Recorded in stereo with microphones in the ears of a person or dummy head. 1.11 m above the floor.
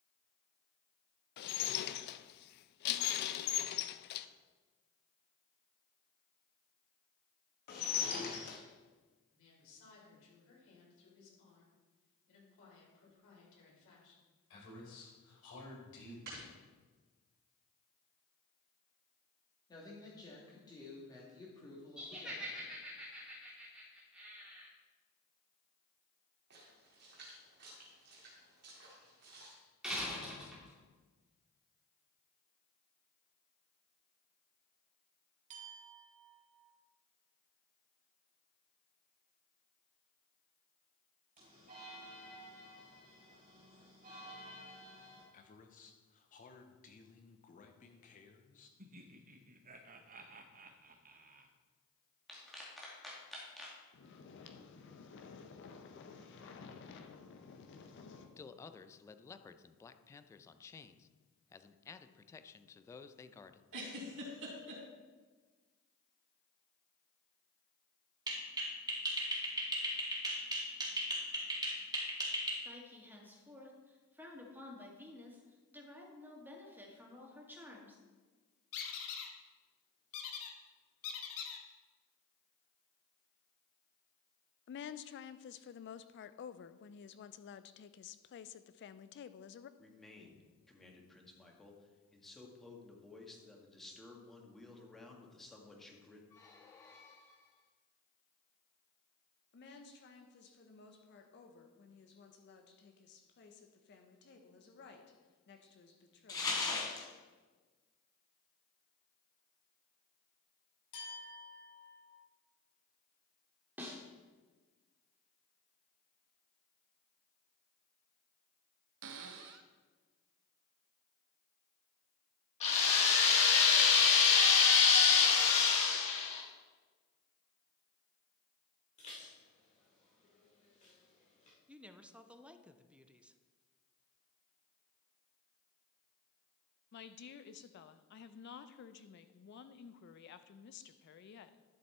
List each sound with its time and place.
1.4 s dishes clattering: 60° left (ahead or behind), 0.6 m
7.7 s dishes clattering: 50° left (ahead or behind), 1.1 m
9.3 s a woman speaking: 70° left (ahead or behind), 5 m
14.5 s a man speaking: 85° left, 5 m
16.3 s snoring: 50° right (ahead or behind), 3 m
19.7 s a woman speaking: 20° left (ahead or behind), 2.5 m
22.0 s laughter: 5° right (ahead or behind), 3.5 m
26.5 s a splash: 50° right (ahead or behind), 2 m
29.8 s a door slam: centre (ahead or behind), 2.5 m
35.5 s a clink: 40° right (ahead or behind), 1.7 m
41.4 s a bell: 35° right (ahead or behind), 4 m
45.3 s a man speaking: 40° left (ahead or behind), 1.0 m
48.8 s laughter: 40° right (ahead or behind), 1.0 m
52.3 s a clap: 5° left (ahead or behind), 2 m
53.9 s snoring: 65° left (ahead or behind), 1.2 m
58.4 s a man speaking: 15° left (ahead or behind), 0.6 m
63.7 s a giggle: 70° right (ahead or behind), 3 m
68.3 s a clap: 25° right (ahead or behind), 2 m
72.7 s a woman speaking: 10° right (ahead or behind), 2 m
78.7 s a squeak: 75° left (ahead or behind), 1.4 m
84.7 s a woman speaking: 55° left (ahead or behind), 0.5 m
89.8 s a man speaking: centre (ahead or behind), 1.7 m
96.3 s a squeak: 10° left (ahead or behind), 0.6 m
99.5 s a woman speaking: 55° left (ahead or behind), 1.3 m
106.3 s crumpling: 20° left (ahead or behind), 2 m
110.9 s a clink: 85° left, 5 m
113.8 s a snare drum: 5° right (ahead or behind), 1.6 m
119.0 s a cupboard door: 70° right (ahead or behind), 0.8 m
122.6 s a drill: 35° left (ahead or behind), 3 m
129.0 s dishes clattering: 40° left (ahead or behind), 2.5 m
131.7 s a woman speaking: 5° right (ahead or behind), 0.6 m
136.9 s a woman speaking: 55° left (ahead or behind), 0.6 m